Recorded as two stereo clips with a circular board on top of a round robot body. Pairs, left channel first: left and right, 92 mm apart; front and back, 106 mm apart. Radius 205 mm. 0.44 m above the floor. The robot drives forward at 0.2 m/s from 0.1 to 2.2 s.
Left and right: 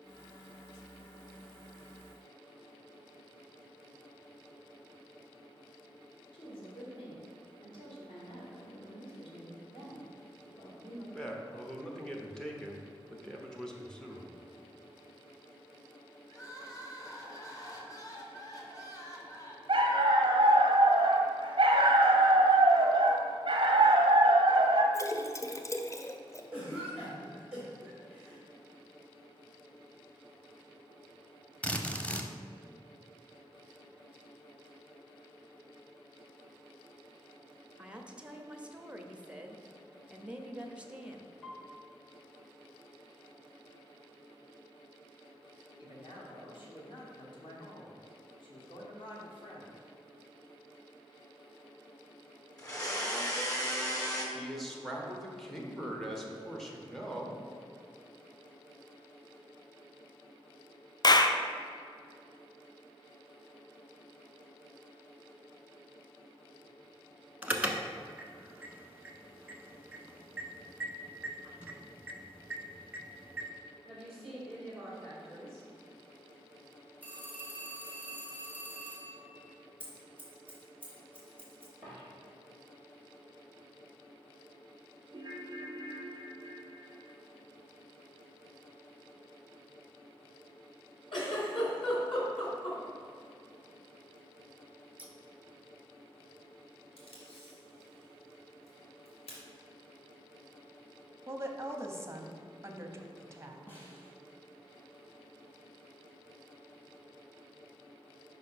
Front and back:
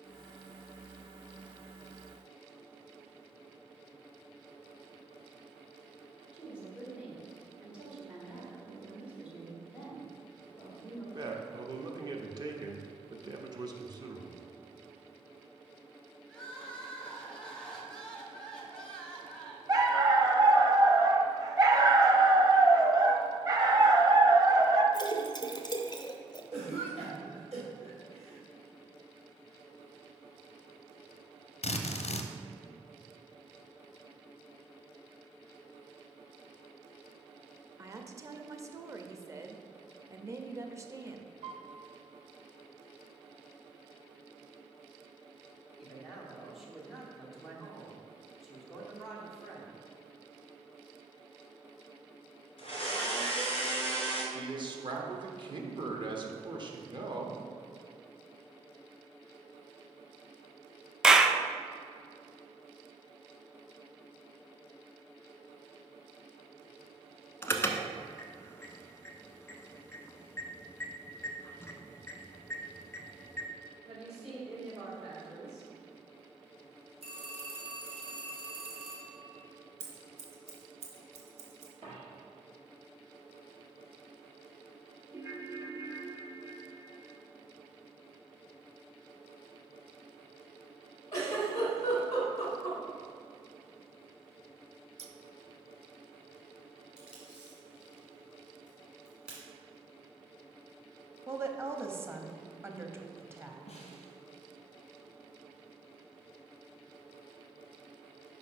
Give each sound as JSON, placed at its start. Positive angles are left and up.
{"t": 6.3, "sound": "a woman speaking", "azimuth_deg": 100, "distance_m": 2.0}
{"t": 11.2, "sound": "a man speaking", "azimuth_deg": 165, "distance_m": 1.0}
{"t": 16.3, "sound": "crying", "azimuth_deg": 80, "distance_m": 1.5}
{"t": 19.7, "sound": "a dog barking", "azimuth_deg": -125, "distance_m": 0.6}
{"t": 24.9, "sound": "a splash", "azimuth_deg": 40, "distance_m": 0.7}
{"t": 26.5, "sound": "a cough", "azimuth_deg": 175, "distance_m": 2.0}
{"t": 31.6, "sound": "a drill", "azimuth_deg": 10, "distance_m": 0.5}
{"t": 37.8, "sound": "a woman speaking", "azimuth_deg": -155, "distance_m": 0.9}
{"t": 41.4, "sound": "a piano", "azimuth_deg": 180, "distance_m": 0.8}
{"t": 45.8, "sound": "a man speaking", "azimuth_deg": 90, "distance_m": 1.9}
{"t": 52.6, "sound": "a blender", "azimuth_deg": 35, "distance_m": 2.0}
{"t": 54.3, "sound": "a man speaking", "azimuth_deg": 175, "distance_m": 1.3}
{"t": 61.0, "sound": "a clap", "azimuth_deg": 95, "distance_m": 0.6}
{"t": 67.4, "sound": "an alarm", "azimuth_deg": -35, "distance_m": 1.0}
{"t": 73.9, "sound": "a woman speaking", "azimuth_deg": 165, "distance_m": 2.5}
{"t": 77.0, "sound": "a phone ringing", "azimuth_deg": 160, "distance_m": 1.7}
{"t": 79.8, "sound": "scissors", "azimuth_deg": 165, "distance_m": 1.2}
{"t": 81.8, "sound": "a dropped coin", "azimuth_deg": 165, "distance_m": 1.7}
{"t": 85.1, "sound": "a ringtone", "azimuth_deg": -130, "distance_m": 1.2}
{"t": 91.1, "sound": "a giggle", "azimuth_deg": 65, "distance_m": 2.0}
{"t": 95.0, "sound": "scissors", "azimuth_deg": -165, "distance_m": 0.7}
{"t": 97.0, "sound": "tape being pulled", "azimuth_deg": 100, "distance_m": 1.5}
{"t": 101.3, "sound": "a woman speaking", "azimuth_deg": -130, "distance_m": 1.0}
{"t": 103.7, "sound": "a snare drum", "azimuth_deg": 20, "distance_m": 0.7}